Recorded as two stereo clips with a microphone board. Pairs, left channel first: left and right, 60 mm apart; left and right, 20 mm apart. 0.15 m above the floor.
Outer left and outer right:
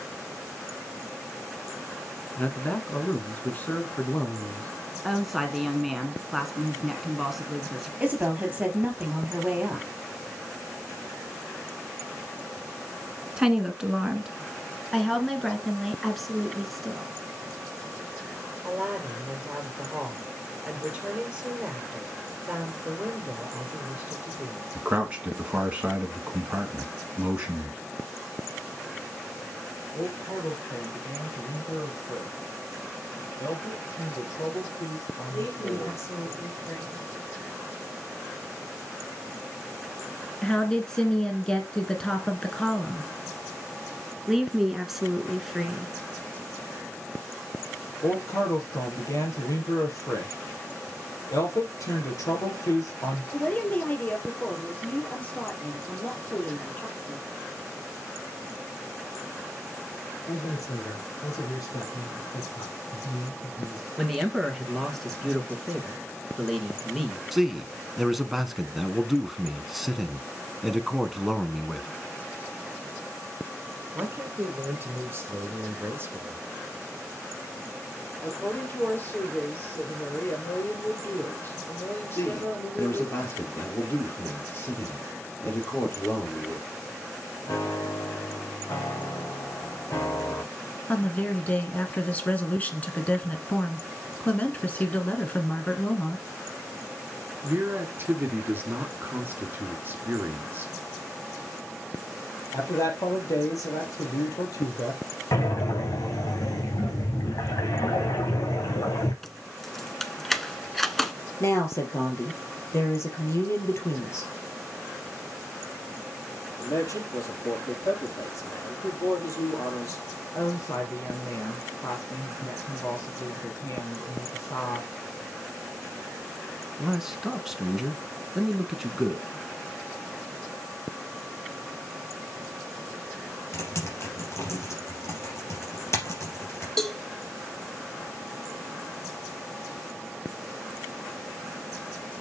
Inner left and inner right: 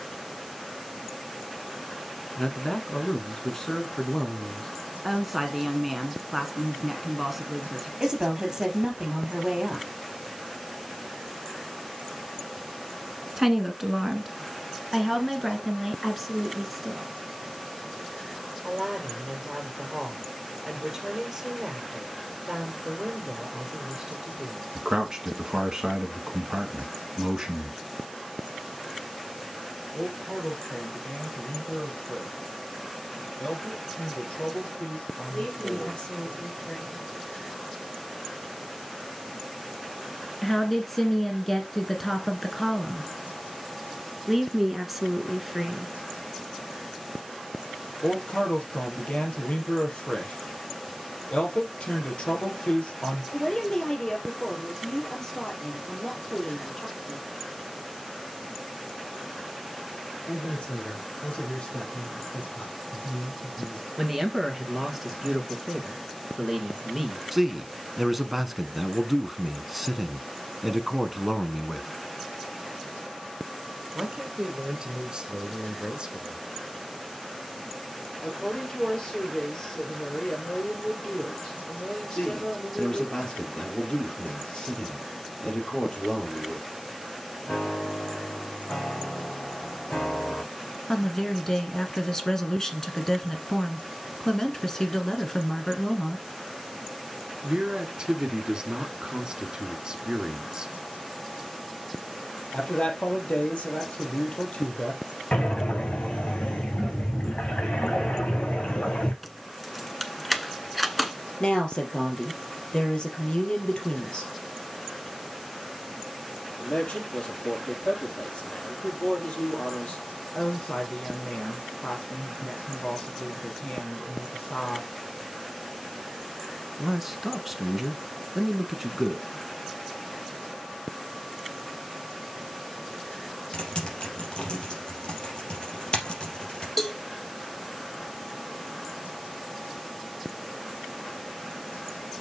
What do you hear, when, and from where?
2.4 s a man speaking: 30° left (ahead or behind), 1.3 m
5.0 s a woman speaking: centre (ahead or behind), 1.1 m
8.0 s a woman speaking: 25° right (ahead or behind), 3 m
13.4 s a woman speaking: 10° right (ahead or behind), 1.5 m
14.9 s a woman speaking: centre (ahead or behind), 1.8 m
18.6 s a woman speaking: 15° right (ahead or behind), 3 m
24.8 s a man speaking: 20° right (ahead or behind), 1.3 m
29.9 s a man speaking: 65° left (ahead or behind), 4 m
35.3 s a woman speaking: 50° left (ahead or behind), 4.5 m
40.4 s a woman speaking: 10° left (ahead or behind), 1.5 m
44.3 s a woman speaking: 5° right (ahead or behind), 1.5 m
48.0 s a man speaking: 65° left (ahead or behind), 4 m
53.3 s a woman speaking: 25° left (ahead or behind), 3 m
60.3 s a man speaking: 70° left (ahead or behind), 3.5 m
64.0 s a man speaking: 5° left (ahead or behind), 2.5 m
67.3 s a man speaking: centre (ahead or behind), 1.0 m
74.0 s a man speaking: 40° right (ahead or behind), 1.8 m
78.2 s a woman speaking: 35° left (ahead or behind), 3.5 m
82.1 s a man speaking: 40° left (ahead or behind), 3.5 m
87.4 s a piano: 55° left (ahead or behind), 2.5 m
90.9 s a woman speaking: 25° left (ahead or behind), 1.5 m
97.4 s a man speaking: 35° right (ahead or behind), 1.5 m
102.5 s a man speaking: 70° left (ahead or behind), 3.5 m
105.3 s breathing: 80° left, 1.9 m
109.2 s keys jangling: 5° left (ahead or behind), 0.9 m
111.4 s a woman speaking: 50° left (ahead or behind), 3 m
116.6 s a man speaking: 65° left (ahead or behind), 5 m
120.3 s a woman speaking: 55° left (ahead or behind), 4.5 m
126.8 s a man speaking: 5° right (ahead or behind), 1.3 m
133.5 s typing on a keyboard: 50° left (ahead or behind), 3.5 m
136.8 s a cowbell: 5° left (ahead or behind), 1.0 m